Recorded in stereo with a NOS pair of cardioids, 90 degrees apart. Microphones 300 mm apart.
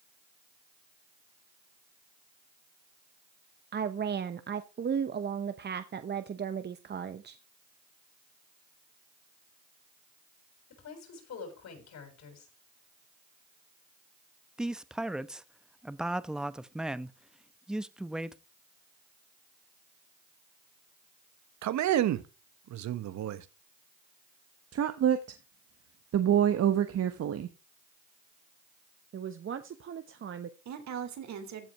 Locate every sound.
3.7 s a woman speaking: 35° right, 1.0 m
10.7 s a woman speaking: 65° left, 7 m
14.6 s a man speaking: straight ahead, 1.0 m
21.6 s a man speaking: 70° right, 1.2 m
24.7 s a woman speaking: 55° right, 1.2 m
29.1 s a man speaking: 45° right, 1.0 m
30.6 s a woman speaking: 65° right, 3.5 m